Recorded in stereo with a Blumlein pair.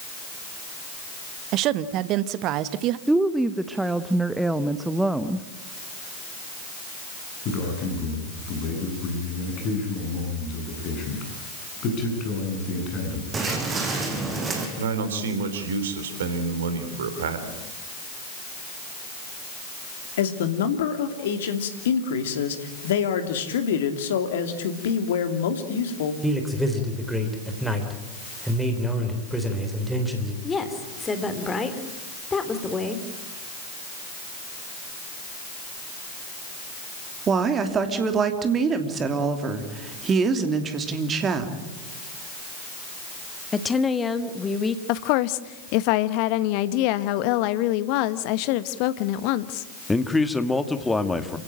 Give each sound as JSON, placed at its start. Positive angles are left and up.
{"t": 1.5, "sound": "a woman speaking", "azimuth_deg": -35, "distance_m": 1.1}
{"t": 3.1, "sound": "a woman speaking", "azimuth_deg": -5, "distance_m": 0.9}
{"t": 7.5, "sound": "a man speaking", "azimuth_deg": 35, "distance_m": 9.0}
{"t": 13.3, "sound": "footsteps", "azimuth_deg": -20, "distance_m": 4.0}
{"t": 14.8, "sound": "a man speaking", "azimuth_deg": -60, "distance_m": 3.5}
{"t": 20.2, "sound": "a man speaking", "azimuth_deg": 60, "distance_m": 2.5}
{"t": 26.2, "sound": "a man speaking", "azimuth_deg": 0, "distance_m": 3.5}
{"t": 30.4, "sound": "a woman speaking", "azimuth_deg": 15, "distance_m": 3.5}
{"t": 37.3, "sound": "a woman speaking", "azimuth_deg": -25, "distance_m": 3.0}
{"t": 43.5, "sound": "a woman speaking", "azimuth_deg": 15, "distance_m": 1.7}
{"t": 44.9, "sound": "a woman speaking", "azimuth_deg": 45, "distance_m": 1.2}
{"t": 49.9, "sound": "a man speaking", "azimuth_deg": 5, "distance_m": 1.7}